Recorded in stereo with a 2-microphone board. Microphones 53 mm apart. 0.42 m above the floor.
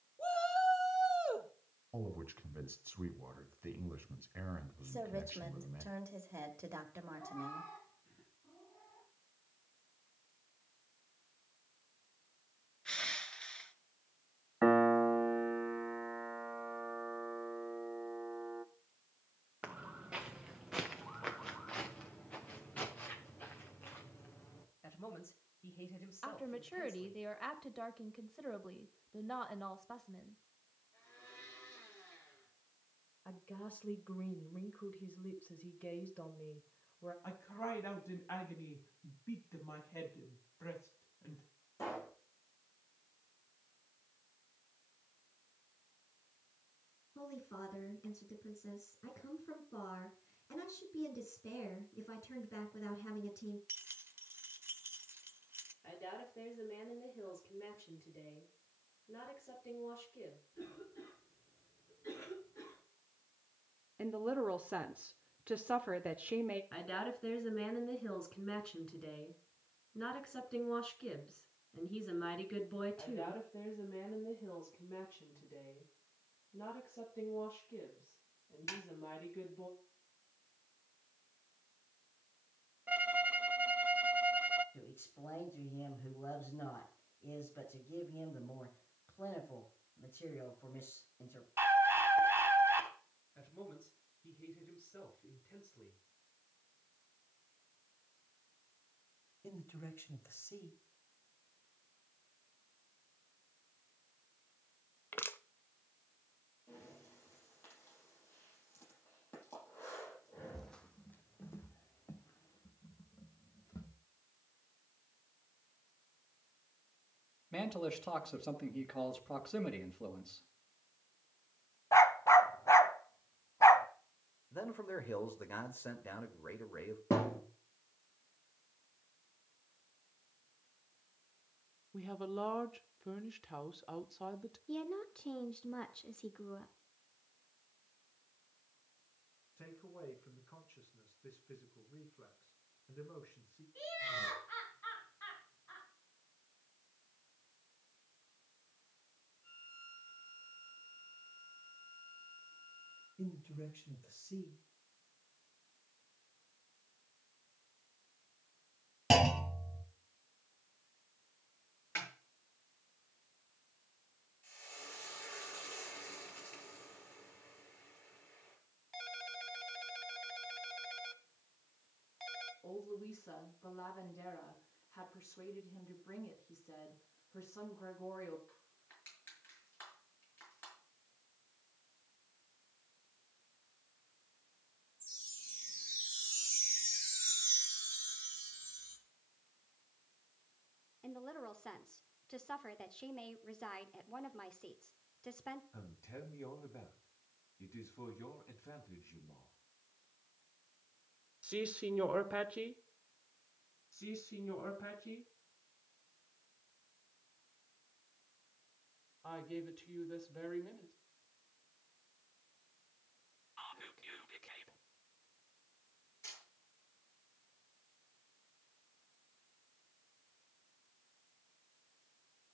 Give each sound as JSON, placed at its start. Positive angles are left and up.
{"t": 0.2, "sound": "a shout", "side_deg": 25, "distance_m": 1.1}
{"t": 1.9, "sound": "a man speaking", "side_deg": -45, "distance_m": 1.7}
{"t": 4.8, "sound": "a woman speaking", "side_deg": -55, "distance_m": 1.5}
{"t": 7.1, "sound": "a cat meowing", "side_deg": 45, "distance_m": 7.5}
{"t": 12.8, "sound": "crushing", "side_deg": 15, "distance_m": 0.9}
{"t": 14.6, "sound": "a piano", "side_deg": -15, "distance_m": 0.9}
{"t": 19.6, "sound": "footsteps", "side_deg": -25, "distance_m": 1.8}
{"t": 24.8, "sound": "a man speaking", "side_deg": 50, "distance_m": 2.5}
{"t": 26.2, "sound": "a woman speaking", "side_deg": 5, "distance_m": 1.5}
{"t": 30.9, "sound": "a blender", "side_deg": 35, "distance_m": 6.5}
{"t": 33.2, "sound": "a woman speaking", "side_deg": 30, "distance_m": 1.5}
{"t": 37.2, "sound": "a woman speaking", "side_deg": 60, "distance_m": 3.0}
{"t": 41.8, "sound": "a pop", "side_deg": 55, "distance_m": 9.0}
{"t": 47.1, "sound": "a woman speaking", "side_deg": 65, "distance_m": 6.0}
{"t": 53.7, "sound": "keys jangling", "side_deg": -50, "distance_m": 0.9}
{"t": 55.8, "sound": "a woman speaking", "side_deg": 50, "distance_m": 8.5}
{"t": 60.5, "sound": "a cough", "side_deg": 55, "distance_m": 5.0}
{"t": 64.0, "sound": "a woman speaking", "side_deg": -25, "distance_m": 0.8}
{"t": 66.7, "sound": "a woman speaking", "side_deg": 15, "distance_m": 4.5}
{"t": 73.0, "sound": "a woman speaking", "side_deg": 55, "distance_m": 10.0}
{"t": 78.7, "sound": "a snare drum", "side_deg": 65, "distance_m": 3.5}
{"t": 82.9, "sound": "a violin", "side_deg": -35, "distance_m": 0.6}
{"t": 84.7, "sound": "a man speaking", "side_deg": 40, "distance_m": 2.0}
{"t": 91.6, "sound": "a scream", "side_deg": -50, "distance_m": 2.5}
{"t": 93.3, "sound": "a man speaking", "side_deg": 30, "distance_m": 6.0}
{"t": 99.4, "sound": "a man speaking", "side_deg": 50, "distance_m": 1.9}
{"t": 105.1, "sound": "crushing", "side_deg": 45, "distance_m": 0.6}
{"t": 106.7, "sound": "breathing", "side_deg": 45, "distance_m": 7.0}
{"t": 110.5, "sound": "footsteps", "side_deg": 0, "distance_m": 0.9}
{"t": 117.5, "sound": "a man speaking", "side_deg": 5, "distance_m": 1.7}
{"t": 121.9, "sound": "a dog barking", "side_deg": 70, "distance_m": 0.8}
{"t": 124.5, "sound": "a man speaking", "side_deg": 40, "distance_m": 1.6}
{"t": 127.1, "sound": "a thud", "side_deg": 60, "distance_m": 4.0}
{"t": 131.9, "sound": "a woman speaking", "side_deg": 0, "distance_m": 0.8}
{"t": 134.7, "sound": "a woman speaking", "side_deg": 15, "distance_m": 0.7}
{"t": 139.6, "sound": "a man speaking", "side_deg": 35, "distance_m": 4.0}
{"t": 143.8, "sound": "laughter", "side_deg": 50, "distance_m": 3.5}
{"t": 149.4, "sound": "a violin", "side_deg": 40, "distance_m": 5.5}
{"t": 153.2, "sound": "a man speaking", "side_deg": 45, "distance_m": 6.5}
{"t": 159.1, "sound": "a clunk", "side_deg": -10, "distance_m": 1.4}
{"t": 161.9, "sound": "a snare drum", "side_deg": 45, "distance_m": 6.0}
{"t": 164.4, "sound": "frying", "side_deg": 35, "distance_m": 5.5}
{"t": 168.9, "sound": "a ringtone", "side_deg": 10, "distance_m": 1.2}
{"t": 172.6, "sound": "a woman speaking", "side_deg": 50, "distance_m": 5.0}
{"t": 178.5, "sound": "crushing", "side_deg": 40, "distance_m": 6.0}
{"t": 185.0, "sound": "a chime", "side_deg": 35, "distance_m": 4.5}
{"t": 191.0, "sound": "a woman speaking", "side_deg": 15, "distance_m": 1.1}
{"t": 195.7, "sound": "a man speaking", "side_deg": 60, "distance_m": 3.0}
{"t": 201.4, "sound": "a man speaking", "side_deg": -25, "distance_m": 1.0}
{"t": 203.9, "sound": "a man speaking", "side_deg": 65, "distance_m": 4.5}
{"t": 209.2, "sound": "a woman speaking", "side_deg": 0, "distance_m": 2.0}
{"t": 213.6, "sound": "whispering", "side_deg": 10, "distance_m": 0.8}
{"t": 216.2, "sound": "a camera shutter", "side_deg": 55, "distance_m": 6.5}